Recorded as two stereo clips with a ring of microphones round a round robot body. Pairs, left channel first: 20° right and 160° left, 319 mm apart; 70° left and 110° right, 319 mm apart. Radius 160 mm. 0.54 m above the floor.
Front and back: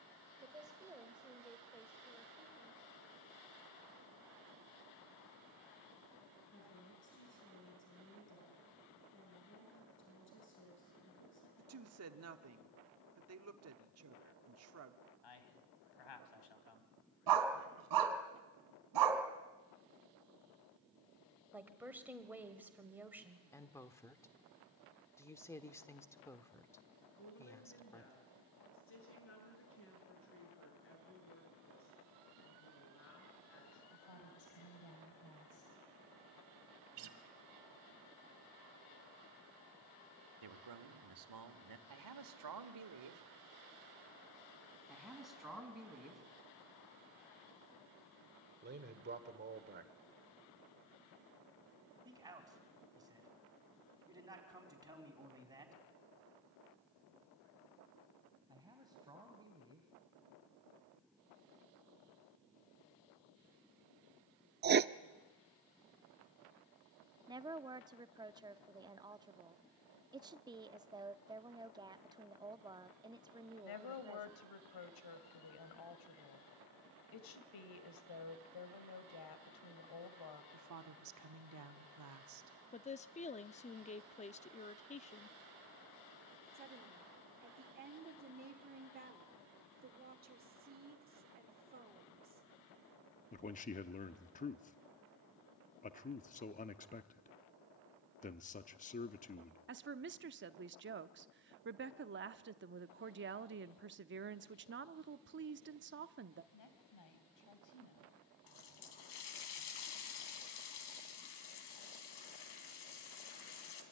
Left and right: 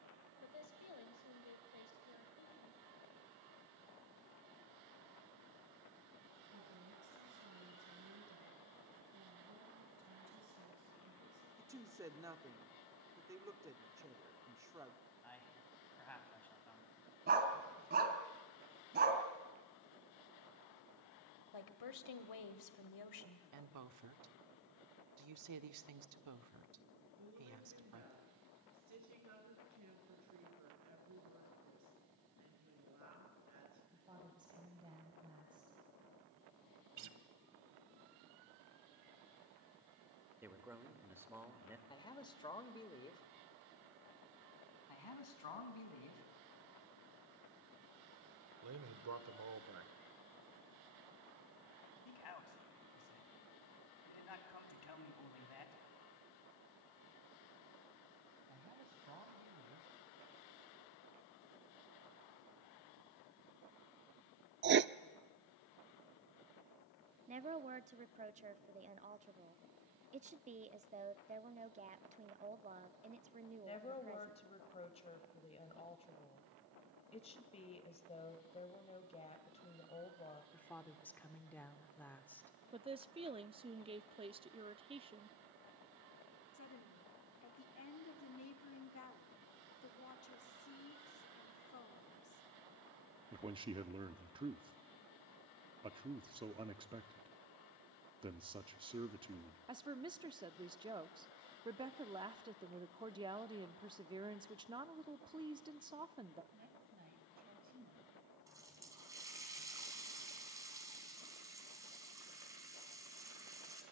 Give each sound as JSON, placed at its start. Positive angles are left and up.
{"t": 0.4, "sound": "a woman speaking", "azimuth_deg": 85, "distance_m": 1.8}
{"t": 6.5, "sound": "a woman speaking", "azimuth_deg": -75, "distance_m": 8.0}
{"t": 11.6, "sound": "a woman speaking", "azimuth_deg": 170, "distance_m": 1.4}
{"t": 15.2, "sound": "a man speaking", "azimuth_deg": -20, "distance_m": 3.5}
{"t": 17.3, "sound": "a dog barking", "azimuth_deg": -175, "distance_m": 2.5}
{"t": 21.5, "sound": "a woman speaking", "azimuth_deg": 75, "distance_m": 2.5}
{"t": 23.5, "sound": "a woman speaking", "azimuth_deg": -105, "distance_m": 1.2}
{"t": 27.2, "sound": "a woman speaking", "azimuth_deg": -75, "distance_m": 7.0}
{"t": 33.9, "sound": "a woman speaking", "azimuth_deg": -35, "distance_m": 3.5}
{"t": 37.0, "sound": "a guitar", "azimuth_deg": -155, "distance_m": 1.7}
{"t": 40.4, "sound": "a man speaking", "azimuth_deg": 165, "distance_m": 1.9}
{"t": 41.9, "sound": "a man speaking", "azimuth_deg": 145, "distance_m": 1.9}
{"t": 44.9, "sound": "a man speaking", "azimuth_deg": 70, "distance_m": 5.5}
{"t": 48.6, "sound": "a man speaking", "azimuth_deg": -145, "distance_m": 2.0}
{"t": 52.0, "sound": "a man speaking", "azimuth_deg": 80, "distance_m": 4.5}
{"t": 58.5, "sound": "a man speaking", "azimuth_deg": -125, "distance_m": 3.0}
{"t": 64.6, "sound": "writing", "azimuth_deg": -155, "distance_m": 0.6}
{"t": 67.3, "sound": "a woman speaking", "azimuth_deg": -145, "distance_m": 0.7}
{"t": 73.6, "sound": "a woman speaking", "azimuth_deg": -5, "distance_m": 2.5}
{"t": 80.5, "sound": "a woman speaking", "azimuth_deg": 150, "distance_m": 1.3}
{"t": 82.7, "sound": "a woman speaking", "azimuth_deg": -60, "distance_m": 0.6}
{"t": 86.5, "sound": "a woman speaking", "azimuth_deg": 100, "distance_m": 1.9}
{"t": 93.3, "sound": "a man speaking", "azimuth_deg": -55, "distance_m": 0.6}
{"t": 99.7, "sound": "a woman speaking", "azimuth_deg": 180, "distance_m": 0.9}
{"t": 106.5, "sound": "a woman speaking", "azimuth_deg": -50, "distance_m": 4.0}
{"t": 108.5, "sound": "a running tap", "azimuth_deg": -30, "distance_m": 3.0}